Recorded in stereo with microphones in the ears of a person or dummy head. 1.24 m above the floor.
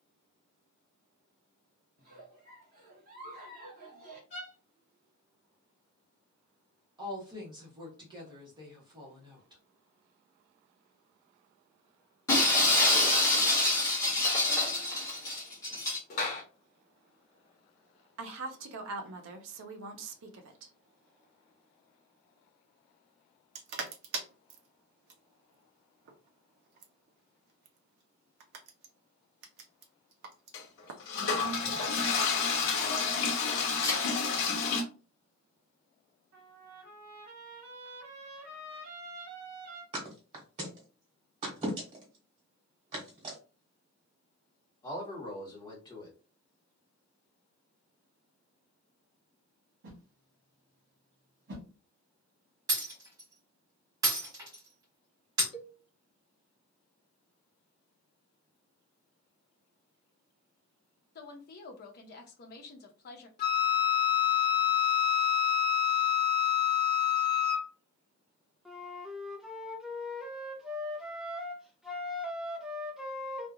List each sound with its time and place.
2.0 s a giggle: 45° right (ahead or behind), 1.1 m
4.3 s a violin: 50° left (ahead or behind), 1.3 m
7.0 s a woman speaking: 20° right (ahead or behind), 1.3 m
12.3 s breaking glass: 20° left (ahead or behind), 0.8 m
16.1 s a clap: 50° left (ahead or behind), 1.0 m
18.2 s a woman speaking: 75° right (ahead or behind), 0.7 m
23.6 s crushing: 55° right (ahead or behind), 0.6 m
30.5 s a toilet flushing: 65° left (ahead or behind), 0.9 m
33.8 s a thud: 20° left (ahead or behind), 0.7 m
36.3 s a trumpet: 50° right (ahead or behind), 1.2 m
39.9 s a thud: 35° right (ahead or behind), 1.1 m
44.8 s a man speaking: 25° left (ahead or behind), 1.7 m
49.8 s a whoosh: 55° right (ahead or behind), 1.2 m
52.7 s breaking glass: 20° right (ahead or behind), 1.5 m
55.5 s a cowbell: 30° left (ahead or behind), 0.7 m
61.1 s a woman speaking: 55° left (ahead or behind), 0.8 m
63.4 s a flute: 55° left (ahead or behind), 0.8 m
68.7 s a flute: centre (ahead or behind), 0.5 m